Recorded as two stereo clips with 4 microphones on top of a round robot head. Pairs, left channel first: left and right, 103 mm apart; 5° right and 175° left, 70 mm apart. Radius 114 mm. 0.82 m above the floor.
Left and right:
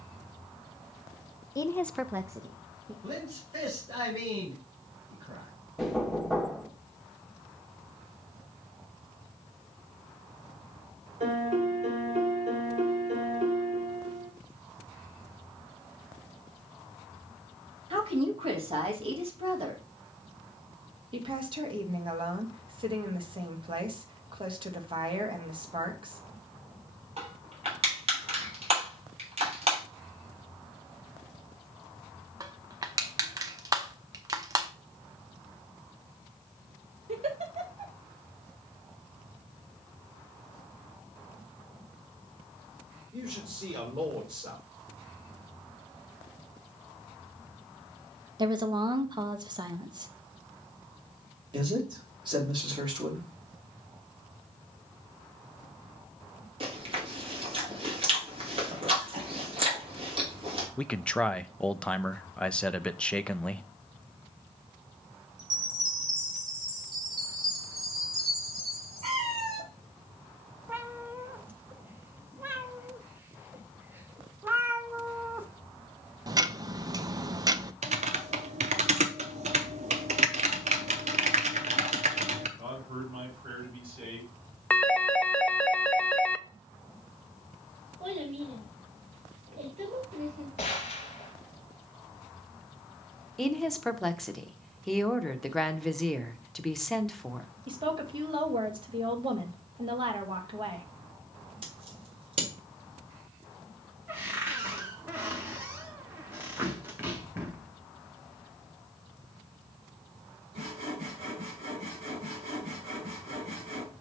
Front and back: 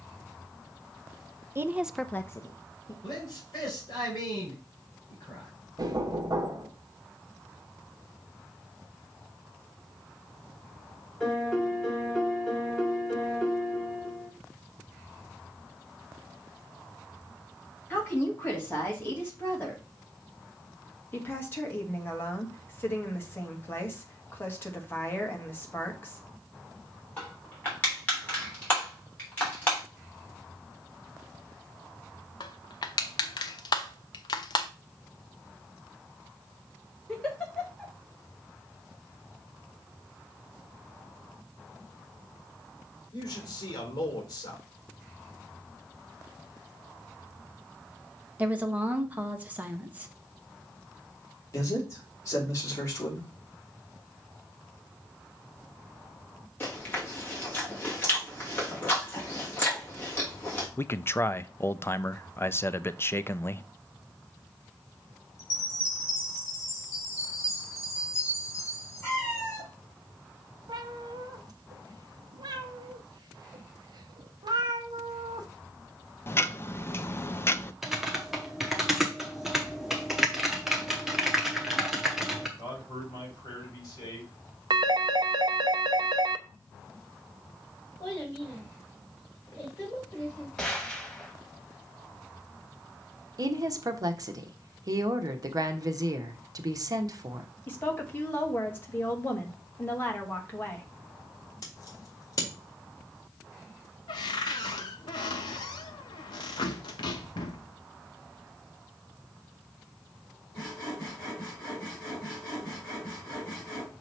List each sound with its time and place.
1.6 s a woman speaking: 135° left, 0.7 m; by 2.9 s 45° right, 1.4 m
3.0 s a man speaking: 35° right, 4 m
5.8 s knocking: straight behind, 1.3 m
11.2 s a piano: 85° right, 2.0 m
17.9 s a woman speaking: 65° right, 2 m
21.1 s a woman speaking: 60° right, 1.6 m
27.2 s crushing: 70° right, 3 m
32.4 s crushing: 30° right, 0.5 m
37.1 s a giggle: 85° right, 1.4 m
43.1 s a man speaking: 40° right, 2.5 m
48.4 s a woman speaking: 120° right, 1.2 m
51.5 s a man speaking: 50° right, 3 m
56.6 s chewing: 65° right, 2.5 m
60.8 s a man speaking: 15° left, 0.6 m
65.4 s a chime: 45° right, 2 m
69.0 s a cat meowing: 70° right, 4 m
70.7 s a cat meowing: 160° right, 0.9 m
76.3 s ticking: 50° right, 0.6 m
77.8 s typing on a keyboard: 100° right, 0.5 m
82.6 s a man speaking: 50° right, 4.5 m
84.7 s a phone ringing: 170° left, 0.6 m
88.0 s a child speaking: 65° right, 2.5 m
90.6 s a gunshot: 70° left, 0.7 m
93.4 s a woman speaking: 175° left, 1.2 m
97.7 s a woman speaking: 60° right, 1.5 m
101.6 s scissors: 50° right, 1.7 m
104.1 s a cupboard door: 20° right, 0.5 m
110.5 s sawing: 75° right, 3.5 m